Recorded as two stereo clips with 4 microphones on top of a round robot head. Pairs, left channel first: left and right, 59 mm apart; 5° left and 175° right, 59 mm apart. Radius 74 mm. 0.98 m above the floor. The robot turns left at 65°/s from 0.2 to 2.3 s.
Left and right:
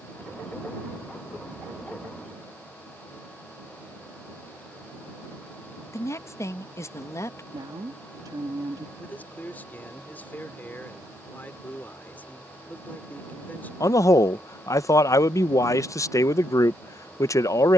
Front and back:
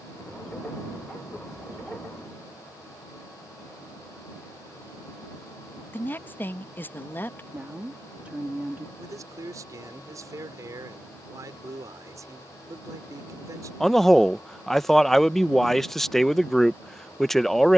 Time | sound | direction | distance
5.9 | a woman speaking | 60° left | ?
7.5 | a woman speaking | 105° right | ?
9.0 | a man speaking | 155° left | ?
13.8 | a man speaking | 90° left | ?